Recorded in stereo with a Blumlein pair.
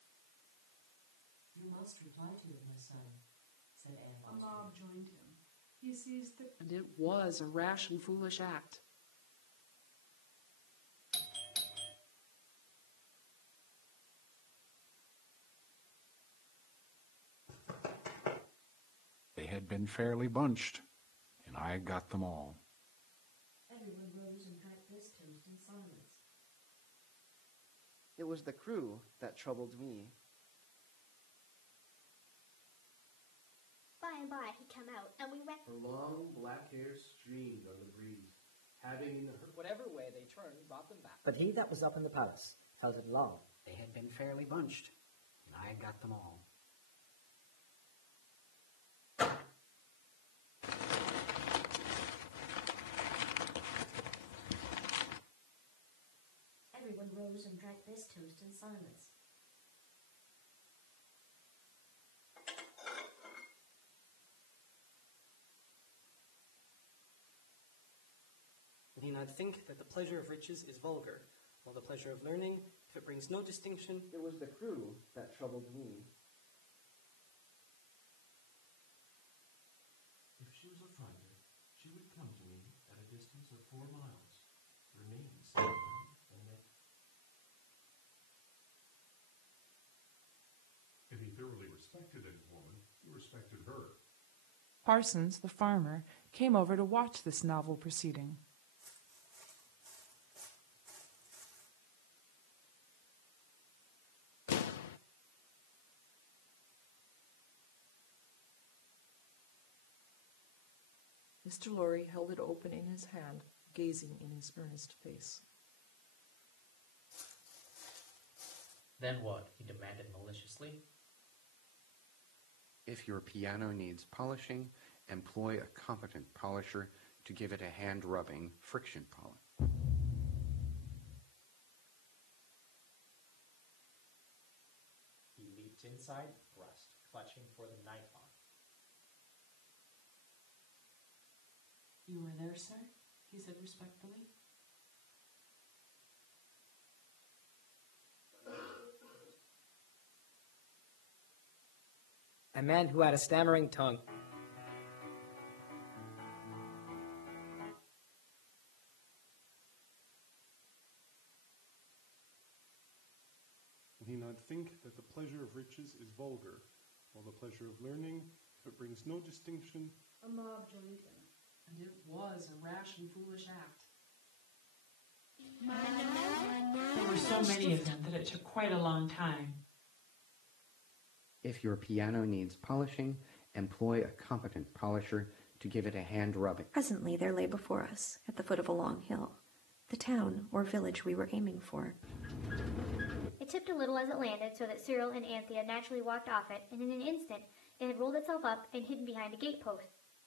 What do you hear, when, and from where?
1.6 s a woman speaking: 65° right, 6.5 m
4.3 s a woman speaking: 40° right, 6.5 m
6.6 s a woman speaking: 55° left, 0.8 m
11.1 s a doorbell: 5° right, 2.5 m
17.5 s running footsteps: 70° left, 3.5 m
19.4 s a man speaking: 5° right, 0.6 m
23.7 s a woman speaking: 35° right, 10 m
28.2 s a man speaking: 20° right, 0.9 m
34.0 s a woman speaking: 30° left, 3.5 m
35.7 s a man speaking: 45° right, 3.5 m
39.6 s a man speaking: 25° left, 3 m
41.3 s a man speaking: 65° right, 1.0 m
43.7 s a man speaking: 65° left, 1.4 m
49.2 s a door slam: 20° left, 3 m
50.6 s crumpling: 60° left, 0.7 m
56.7 s a woman speaking: 15° right, 8.5 m
62.4 s dishes clattering: 20° left, 4 m
69.0 s a man speaking: 65° left, 1.9 m
74.1 s a man speaking: 10° left, 3.5 m
80.4 s a man speaking: 55° left, 7 m
85.6 s a piano: 55° right, 5 m
91.1 s a man speaking: 55° left, 6 m
94.9 s a woman speaking: 40° right, 0.7 m
98.8 s footsteps: 30° right, 3 m
104.5 s an explosion: 60° left, 0.6 m
111.5 s a woman speaking: 50° left, 1.2 m
117.1 s footsteps: 50° left, 3 m
119.0 s a man speaking: 20° right, 4.5 m
122.9 s a man speaking: 35° right, 0.9 m
129.6 s a thud: 35° left, 1.2 m
135.4 s a man speaking: straight ahead, 8 m
142.1 s a woman speaking: 15° right, 7 m
148.3 s a cough: 35° left, 4.5 m
152.6 s a man speaking: 55° left, 0.7 m
154.1 s a piano: 60° left, 4.5 m
164.0 s a man speaking: 30° right, 1.4 m
170.2 s a woman speaking: 25° right, 4 m
171.7 s a woman speaking: 35° right, 7 m
175.4 s a cupboard door: 60° left, 1.1 m
176.9 s a woman speaking: 20° left, 7.5 m
181.4 s a man speaking: 15° left, 0.8 m
186.7 s a woman speaking: 10° right, 1.5 m
192.0 s a sliding door: 10° left, 1.2 m
193.4 s a woman speaking: 35° left, 2.5 m